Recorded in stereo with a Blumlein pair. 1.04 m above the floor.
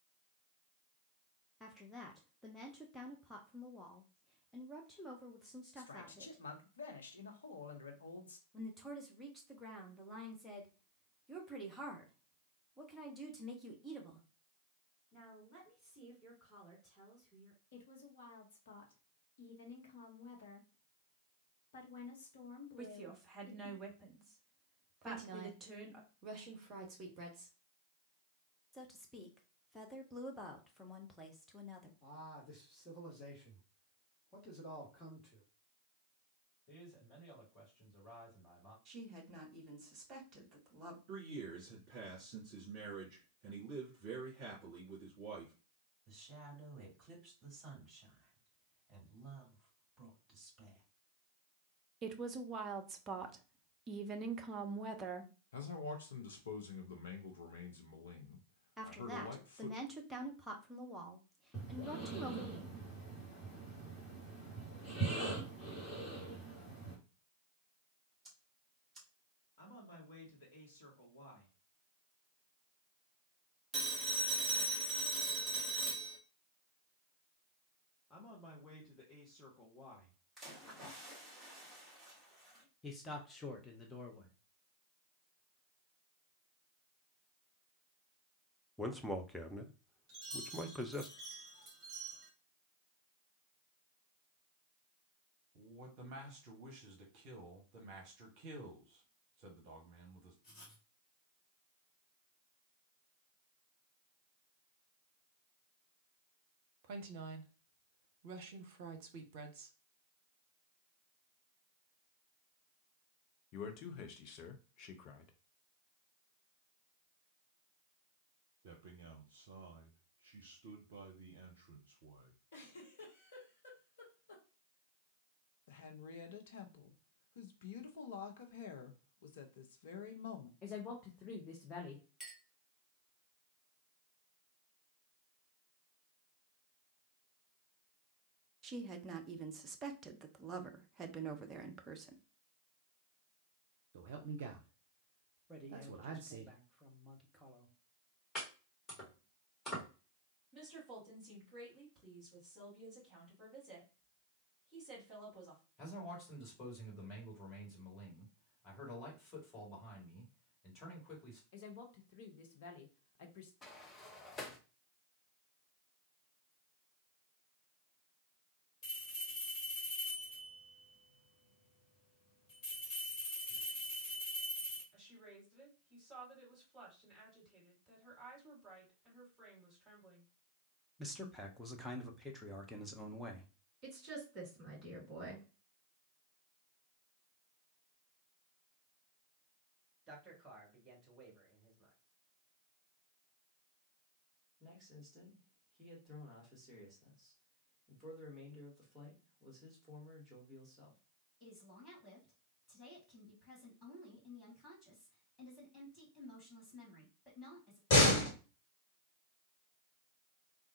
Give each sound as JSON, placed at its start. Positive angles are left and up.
{"t": 1.6, "sound": "a woman speaking", "azimuth_deg": 5, "distance_m": 0.6}
{"t": 5.8, "sound": "a man speaking", "azimuth_deg": 70, "distance_m": 0.7}
{"t": 8.5, "sound": "a woman speaking", "azimuth_deg": -5, "distance_m": 1.1}
{"t": 15.1, "sound": "a woman speaking", "azimuth_deg": 10, "distance_m": 2.5}
{"t": 17.7, "sound": "a woman speaking", "azimuth_deg": 60, "distance_m": 1.0}
{"t": 22.8, "sound": "a woman speaking", "azimuth_deg": -15, "distance_m": 1.2}
{"t": 25.0, "sound": "a woman speaking", "azimuth_deg": -35, "distance_m": 0.9}
{"t": 28.7, "sound": "a woman speaking", "azimuth_deg": 5, "distance_m": 0.8}
{"t": 32.0, "sound": "a man speaking", "azimuth_deg": 20, "distance_m": 1.3}
{"t": 36.7, "sound": "a man speaking", "azimuth_deg": 20, "distance_m": 2.0}
{"t": 38.9, "sound": "a woman speaking", "azimuth_deg": -25, "distance_m": 1.9}
{"t": 41.1, "sound": "a man speaking", "azimuth_deg": -35, "distance_m": 1.8}
{"t": 46.1, "sound": "a woman speaking", "azimuth_deg": -20, "distance_m": 2.5}
{"t": 52.0, "sound": "a woman speaking", "azimuth_deg": -25, "distance_m": 0.6}
{"t": 55.5, "sound": "a man speaking", "azimuth_deg": 65, "distance_m": 0.5}
{"t": 58.8, "sound": "a woman speaking", "azimuth_deg": -5, "distance_m": 0.9}
{"t": 61.5, "sound": "breathing", "azimuth_deg": 15, "distance_m": 1.4}
{"t": 68.2, "sound": "ticking", "azimuth_deg": -10, "distance_m": 1.5}
{"t": 69.6, "sound": "a man speaking", "azimuth_deg": 55, "distance_m": 1.2}
{"t": 73.7, "sound": "a phone ringing", "azimuth_deg": -5, "distance_m": 1.5}
{"t": 78.1, "sound": "a man speaking", "azimuth_deg": 15, "distance_m": 1.1}
{"t": 80.4, "sound": "a splash", "azimuth_deg": -5, "distance_m": 2.0}
{"t": 82.8, "sound": "a man speaking", "azimuth_deg": 15, "distance_m": 0.7}
{"t": 88.8, "sound": "a man speaking", "azimuth_deg": 5, "distance_m": 0.6}
{"t": 90.1, "sound": "a chime", "azimuth_deg": -35, "distance_m": 1.9}
{"t": 95.5, "sound": "a man speaking", "azimuth_deg": -45, "distance_m": 1.0}
{"t": 100.4, "sound": "writing", "azimuth_deg": 30, "distance_m": 1.7}
{"t": 106.8, "sound": "a woman speaking", "azimuth_deg": -50, "distance_m": 0.8}
{"t": 113.5, "sound": "a man speaking", "azimuth_deg": 40, "distance_m": 0.7}
{"t": 118.6, "sound": "a man speaking", "azimuth_deg": -55, "distance_m": 0.6}
{"t": 122.5, "sound": "a giggle", "azimuth_deg": 55, "distance_m": 1.3}
{"t": 125.7, "sound": "a woman speaking", "azimuth_deg": 55, "distance_m": 0.6}
{"t": 130.6, "sound": "a woman speaking", "azimuth_deg": 30, "distance_m": 0.7}
{"t": 132.2, "sound": "a clink", "azimuth_deg": 5, "distance_m": 1.1}
{"t": 138.6, "sound": "a woman speaking", "azimuth_deg": -25, "distance_m": 0.6}
{"t": 143.9, "sound": "a man speaking", "azimuth_deg": -55, "distance_m": 0.5}
{"t": 145.5, "sound": "a man speaking", "azimuth_deg": -5, "distance_m": 1.1}
{"t": 148.3, "sound": "chopping", "azimuth_deg": 20, "distance_m": 1.8}
{"t": 150.5, "sound": "a woman speaking", "azimuth_deg": -20, "distance_m": 2.0}
{"t": 155.8, "sound": "a man speaking", "azimuth_deg": 25, "distance_m": 1.7}
{"t": 161.5, "sound": "a woman speaking", "azimuth_deg": 50, "distance_m": 0.8}
{"t": 163.6, "sound": "a sliding door", "azimuth_deg": 20, "distance_m": 0.6}
{"t": 168.8, "sound": "a bell", "azimuth_deg": 35, "distance_m": 1.7}
{"t": 174.9, "sound": "a woman speaking", "azimuth_deg": 0, "distance_m": 2.5}
{"t": 181.0, "sound": "a man speaking", "azimuth_deg": 0, "distance_m": 0.8}
{"t": 183.8, "sound": "a woman speaking", "azimuth_deg": -25, "distance_m": 2.5}
{"t": 190.1, "sound": "a man speaking", "azimuth_deg": -15, "distance_m": 1.7}
{"t": 194.6, "sound": "a man speaking", "azimuth_deg": -5, "distance_m": 2.0}
{"t": 201.4, "sound": "a woman speaking", "azimuth_deg": 20, "distance_m": 2.0}
{"t": 207.9, "sound": "a door slam", "azimuth_deg": 55, "distance_m": 1.3}